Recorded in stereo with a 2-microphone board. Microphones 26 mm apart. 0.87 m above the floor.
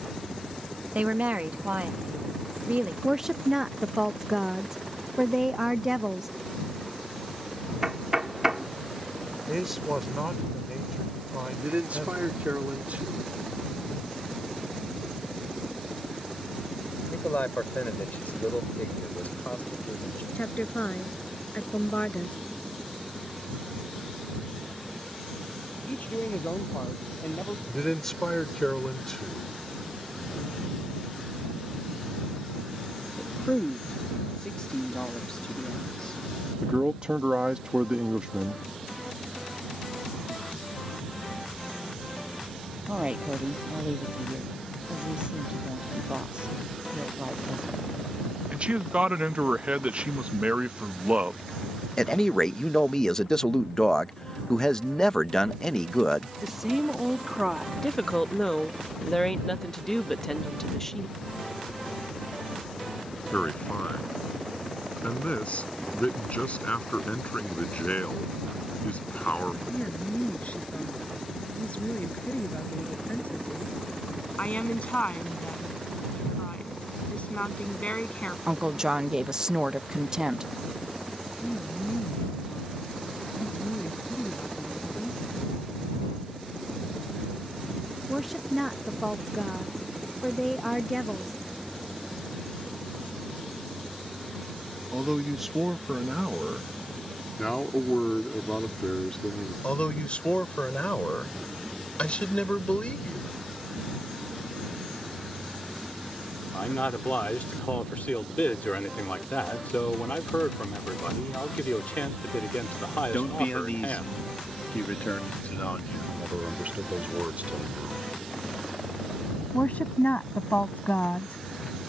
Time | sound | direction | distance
0.9 | a woman speaking | 65° right (ahead or behind) | ?
3.0 | a woman speaking | 20° right (ahead or behind) | ?
7.8 | knocking | 15° right (ahead or behind) | ?
9.5 | a man speaking | 10° right (ahead or behind) | ?
11.6 | a man speaking | 65° right (ahead or behind) | ?
17.1 | a man speaking | 80° left | ?
20.4 | a woman speaking | 55° left (ahead or behind) | ?
25.9 | a man speaking | 75° left (ahead or behind) | ?
27.7 | a man speaking | 20° left (ahead or behind) | ?
33.2 | a woman speaking | 40° left (ahead or behind) | ?
36.6 | a man speaking | 40° right (ahead or behind) | ?
42.9 | a woman speaking | 40° right (ahead or behind) | ?
48.5 | a man speaking | 50° right (ahead or behind) | ?
52.0 | a man speaking | 20° left (ahead or behind) | ?
56.4 | a woman speaking | 10° right (ahead or behind) | ?
57.8 | a woman speaking | 15° left (ahead or behind) | ?
63.3 | a man speaking | 55° left (ahead or behind) | ?
69.7 | a woman speaking | 60° left (ahead or behind) | ?
74.4 | a woman speaking | 55° left (ahead or behind) | ?
78.5 | a woman speaking | 30° right (ahead or behind) | ?
81.4 | a woman speaking | 75° left (ahead or behind) | ?
88.1 | a woman speaking | centre (ahead or behind) | ?
94.9 | a man speaking | 15° right (ahead or behind) | ?
97.4 | a man speaking | 25° left (ahead or behind) | ?
99.6 | a man speaking | 45° left (ahead or behind) | ?
106.5 | a man speaking | 80° left | ?
113.1 | a man speaking | 60° left (ahead or behind) | ?
116.1 | a man speaking | 70° right (ahead or behind) | ?
119.5 | a woman speaking | 65° left (ahead or behind) | ?